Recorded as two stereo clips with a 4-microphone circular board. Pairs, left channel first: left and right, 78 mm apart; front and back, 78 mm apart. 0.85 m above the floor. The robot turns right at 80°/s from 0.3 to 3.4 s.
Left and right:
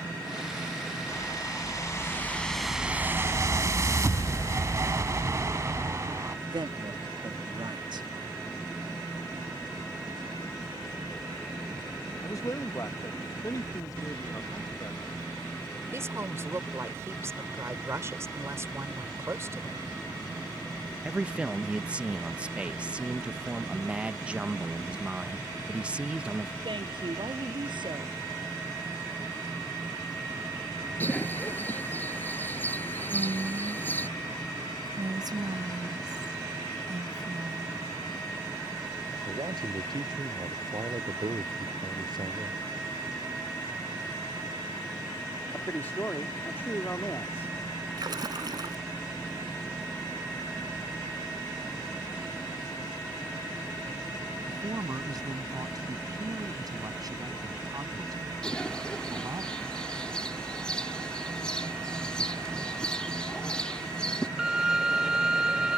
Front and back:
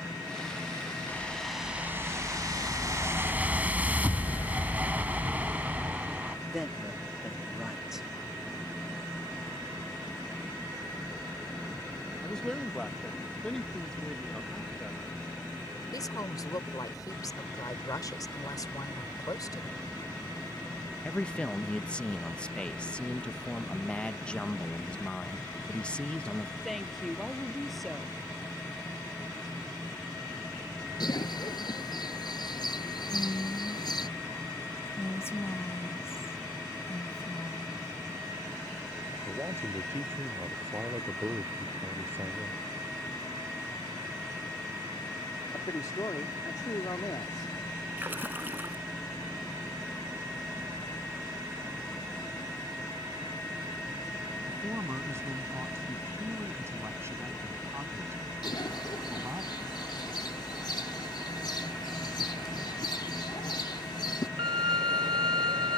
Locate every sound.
1.1 s a whoosh: 55° left; by 6.4 s 120° right
6.5 s a man speaking: 95° right
12.2 s a man speaking: 80° left
15.9 s a woman speaking: 35° right
21.1 s a man speaking: 45° right
26.6 s a woman speaking: 90° right
31.0 s a bird: 25° left
33.1 s a woman speaking: 55° right
39.2 s a man speaking: 120° right
45.5 s a man speaking: 30° left
48.0 s a splash: 115° right
54.5 s a man speaking: 125° right
58.4 s a bird: 15° left
64.4 s a violin: 170° right